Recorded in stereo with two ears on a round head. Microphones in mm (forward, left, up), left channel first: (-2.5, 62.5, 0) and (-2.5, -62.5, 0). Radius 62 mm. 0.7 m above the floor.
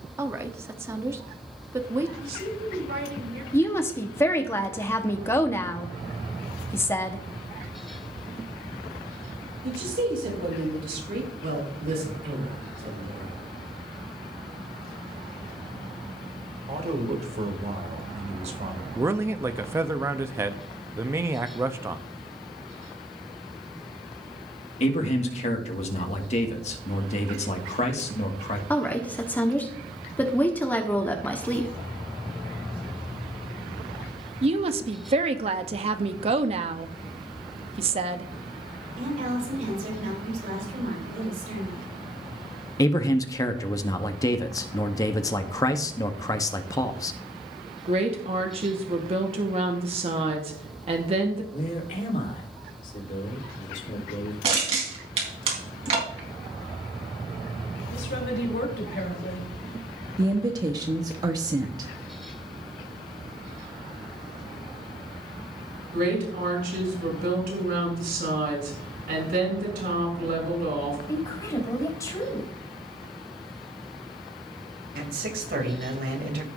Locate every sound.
0.2 s a woman speaking: 20° right (ahead or behind), 0.9 m
2.2 s a woman speaking: 75° right (ahead or behind), 3.5 m
3.5 s a woman speaking: 15° left (ahead or behind), 1.1 m
9.6 s a woman speaking: 65° right (ahead or behind), 5 m
11.4 s a man speaking: 70° right (ahead or behind), 6.5 m
16.7 s a man speaking: 45° right (ahead or behind), 2 m
18.9 s a man speaking: 15° right (ahead or behind), 0.6 m
24.8 s a man speaking: 45° left (ahead or behind), 1.5 m
28.7 s a woman speaking: 10° left (ahead or behind), 1.2 m
34.4 s a woman speaking: 40° right (ahead or behind), 0.7 m
39.0 s a woman speaking: 60° right (ahead or behind), 6 m
42.8 s a man speaking: 25° left (ahead or behind), 0.9 m
47.9 s a woman speaking: 40° right (ahead or behind), 1.1 m
51.5 s a man speaking: 55° left (ahead or behind), 2.5 m
54.4 s crushing: 45° right (ahead or behind), 3 m
57.9 s a woman speaking: 80° left, 3.5 m
60.2 s a woman speaking: 25° right (ahead or behind), 0.9 m
65.9 s a woman speaking: 75° right (ahead or behind), 6.5 m
71.1 s a woman speaking: 25° left (ahead or behind), 4 m
75.0 s a man speaking: 70° right (ahead or behind), 3 m